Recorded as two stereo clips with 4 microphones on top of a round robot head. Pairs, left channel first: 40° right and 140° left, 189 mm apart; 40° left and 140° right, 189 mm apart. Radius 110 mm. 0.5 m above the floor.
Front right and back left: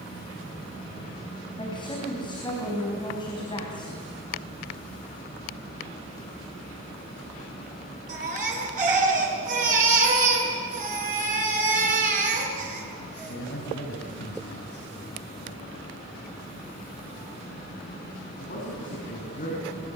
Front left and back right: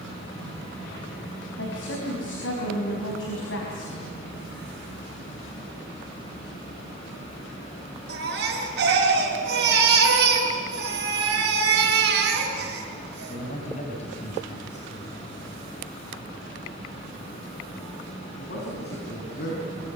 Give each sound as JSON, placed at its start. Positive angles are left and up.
{"t": 1.6, "sound": "a woman speaking", "azimuth_deg": 25, "distance_m": 4.5}
{"t": 8.1, "sound": "a baby crying", "azimuth_deg": -170, "distance_m": 6.0}
{"t": 13.3, "sound": "a man speaking", "azimuth_deg": -10, "distance_m": 4.0}
{"t": 18.4, "sound": "a man speaking", "azimuth_deg": 5, "distance_m": 5.0}